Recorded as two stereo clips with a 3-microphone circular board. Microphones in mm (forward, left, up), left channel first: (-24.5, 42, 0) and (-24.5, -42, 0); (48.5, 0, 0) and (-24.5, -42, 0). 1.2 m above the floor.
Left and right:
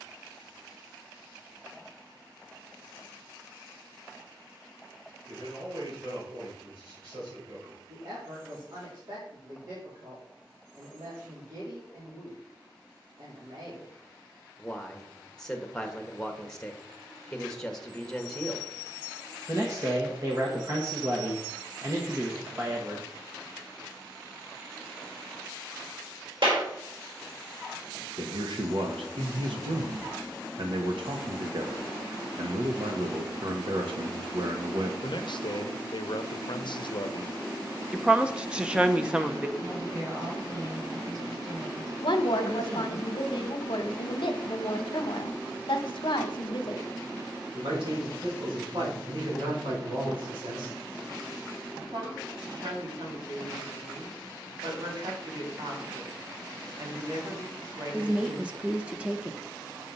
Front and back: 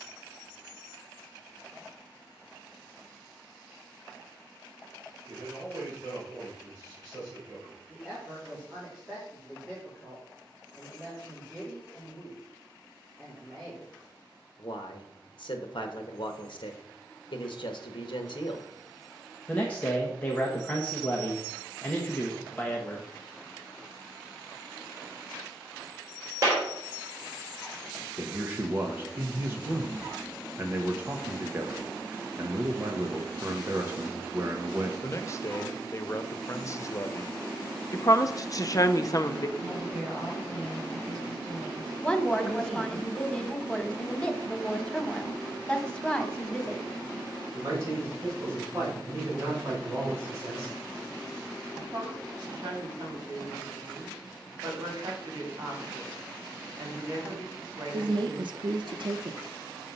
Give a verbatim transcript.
It had always been a home to successive government. The effort was unexpectedly difficult, and it left me giddy and weak, and amazed. Why, said the pipe like a walking stick, it is just to be genteel. The next day, they were at the Prince's levee, and introduced by Edward. So here she was, in his room, and they were talking together, and little by little, her embarrassment was wearing away. The next day, they were at the Prince's levee. You promised to show me some of the... One ward was found in the individual quarters in the midst of a war's turmoil. Thus describes his visit. The right seems difficult to fight, and he could not fight with all its success. You promised to show me some of the but respected it afterwards, and you never be persuaded. His mate was pleased to take it.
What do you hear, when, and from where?
5.3 s a man speaking: 100° right, 4 m
7.9 s a woman speaking: 65° right, 2.5 m
14.6 s a man speaking: 5° left, 1.2 m
19.5 s a man speaking: 40° right, 1.2 m
26.4 s a clap: 100° right, 3.5 m
28.2 s a man speaking: 85° right, 1.0 m
35.0 s a man speaking: 80° left, 0.7 m
37.9 s a woman speaking: 10° right, 0.7 m
39.6 s a woman speaking: 50° right, 3.5 m
42.0 s a woman speaking: 110° left, 0.9 m
47.5 s a man speaking: 90° right, 5 m
51.8 s a woman speaking: 110° right, 3 m
57.9 s a woman speaking: 165° right, 0.5 m